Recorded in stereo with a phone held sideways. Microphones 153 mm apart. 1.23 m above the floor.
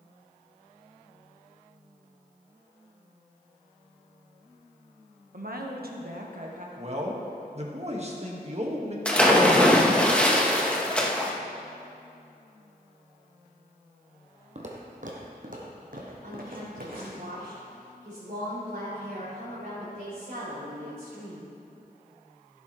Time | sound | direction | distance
5.3 | a woman speaking | 60° right (ahead or behind) | 1.2 m
6.8 | a man speaking | 40° right (ahead or behind) | 1.6 m
9.1 | a splash | 5° left (ahead or behind) | 1.2 m
14.6 | footsteps | 45° right (ahead or behind) | 1.6 m
16.2 | a woman speaking | 60° right (ahead or behind) | 4 m